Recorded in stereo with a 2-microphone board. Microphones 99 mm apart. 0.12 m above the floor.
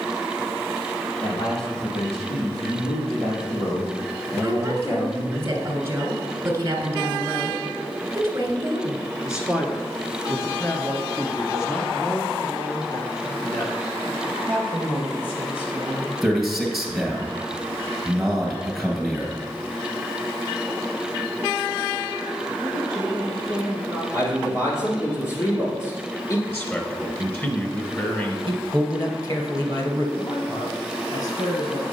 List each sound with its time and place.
1.2 s a man speaking: 65° left (ahead or behind), 3.5 m
4.4 s a woman speaking: 25° right (ahead or behind), 1.5 m
9.2 s a man speaking: 30° left (ahead or behind), 1.2 m
14.5 s a woman speaking: 20° left (ahead or behind), 3.5 m
16.2 s a man speaking: centre (ahead or behind), 2.0 m
22.6 s a woman speaking: 45° left (ahead or behind), 3 m
24.1 s a man speaking: 30° left (ahead or behind), 3 m
26.5 s a man speaking: 25° left (ahead or behind), 1.9 m
28.5 s a man speaking: 40° left (ahead or behind), 1.8 m
30.2 s a man speaking: 45° left (ahead or behind), 2.5 m